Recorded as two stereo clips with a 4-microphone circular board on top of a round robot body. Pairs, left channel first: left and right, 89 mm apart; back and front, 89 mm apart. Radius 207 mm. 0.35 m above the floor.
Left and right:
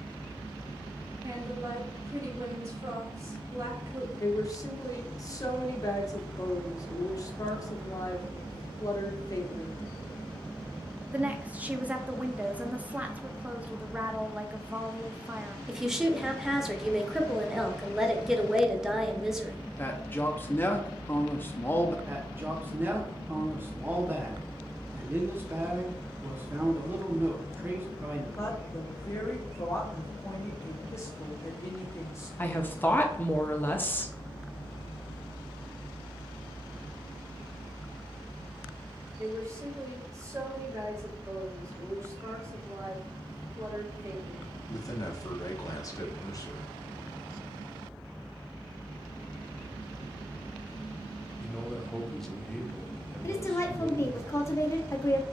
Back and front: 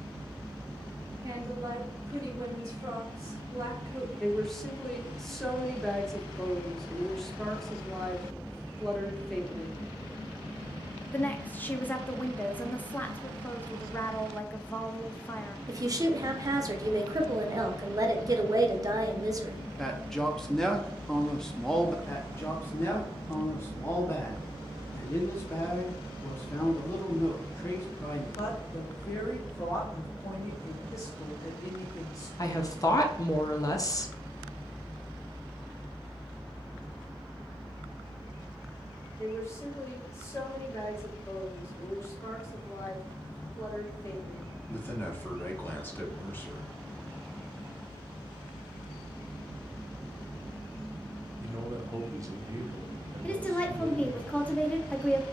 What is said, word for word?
And the light, pretty women's frocks, black coat. They were simply so many bags of bones, and their sparks of life fluttered faintly. The next, she was at the windows, and the slats were closed with a rattle like a volley of fire. If you shoot haphazard, you may cripple an elk and let it get away to die in misery. That drops now on a small that drops now on a small bag, and in this bag was found a little note traced by. But the very thought of pointing a pistol at anything. I have thought more or less. They were simply so many bags of bones, and their sparks of life fluttered faintly. With an effort, I glanced at Mercer. You know that hope is in people. It is delightful to be with cultivated, agreeable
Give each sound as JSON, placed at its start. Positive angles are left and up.
{"t": 1.2, "sound": "a woman speaking", "azimuth_deg": -45, "distance_m": 2.5}
{"t": 4.2, "sound": "a woman speaking", "azimuth_deg": 95, "distance_m": 1.3}
{"t": 11.1, "sound": "a woman speaking", "azimuth_deg": -140, "distance_m": 0.9}
{"t": 15.7, "sound": "a woman speaking", "azimuth_deg": -10, "distance_m": 1.0}
{"t": 19.8, "sound": "a man speaking", "azimuth_deg": 105, "distance_m": 0.9}
{"t": 22.1, "sound": "a man speaking", "azimuth_deg": -135, "distance_m": 1.0}
{"t": 28.4, "sound": "a woman speaking", "azimuth_deg": 140, "distance_m": 1.2}
{"t": 32.4, "sound": "a woman speaking", "azimuth_deg": 150, "distance_m": 1.0}
{"t": 39.2, "sound": "a woman speaking", "azimuth_deg": -130, "distance_m": 1.9}
{"t": 44.7, "sound": "a man speaking", "azimuth_deg": 120, "distance_m": 1.4}
{"t": 51.4, "sound": "a man speaking", "azimuth_deg": 10, "distance_m": 1.2}
{"t": 53.2, "sound": "a woman speaking", "azimuth_deg": 115, "distance_m": 1.1}